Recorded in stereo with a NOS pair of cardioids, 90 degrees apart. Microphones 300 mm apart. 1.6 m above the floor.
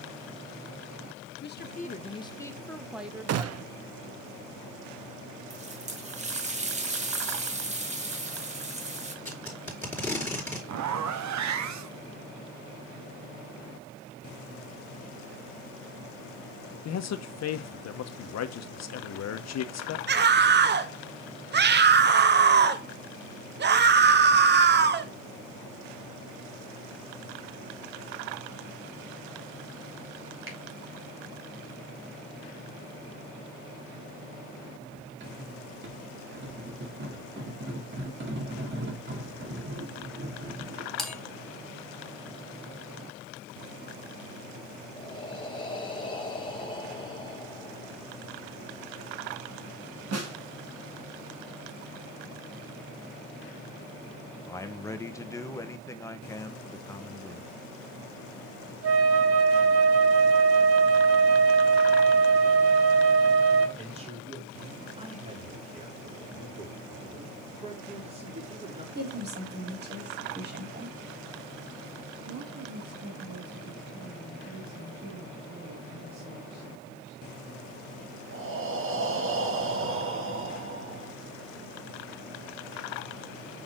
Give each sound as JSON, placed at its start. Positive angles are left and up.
{"t": 1.4, "sound": "a woman speaking", "azimuth_deg": 35, "distance_m": 1.5}
{"t": 3.3, "sound": "a gunshot", "azimuth_deg": -55, "distance_m": 0.7}
{"t": 5.5, "sound": "a running tap", "azimuth_deg": -25, "distance_m": 1.7}
{"t": 9.2, "sound": "tape being pulled", "azimuth_deg": 5, "distance_m": 4.5}
{"t": 10.7, "sound": "a zipper", "azimuth_deg": -65, "distance_m": 1.1}
{"t": 16.9, "sound": "a man speaking", "azimuth_deg": 60, "distance_m": 1.2}
{"t": 20.1, "sound": "a scream", "azimuth_deg": -35, "distance_m": 0.9}
{"t": 30.5, "sound": "a finger snap", "azimuth_deg": -45, "distance_m": 3.5}
{"t": 34.8, "sound": "cutlery clinking", "azimuth_deg": -40, "distance_m": 2.5}
{"t": 41.0, "sound": "a bell", "azimuth_deg": 0, "distance_m": 2.5}
{"t": 45.0, "sound": "breathing", "azimuth_deg": 15, "distance_m": 2.0}
{"t": 50.1, "sound": "a snare drum", "azimuth_deg": -55, "distance_m": 2.5}
{"t": 54.5, "sound": "a man speaking", "azimuth_deg": 10, "distance_m": 1.3}
{"t": 58.8, "sound": "a flute", "azimuth_deg": -50, "distance_m": 1.7}
{"t": 63.8, "sound": "a man speaking", "azimuth_deg": -20, "distance_m": 4.0}
{"t": 69.0, "sound": "a woman speaking", "azimuth_deg": -35, "distance_m": 4.5}
{"t": 72.3, "sound": "a woman speaking", "azimuth_deg": -65, "distance_m": 2.5}
{"t": 78.3, "sound": "breathing", "azimuth_deg": -45, "distance_m": 2.0}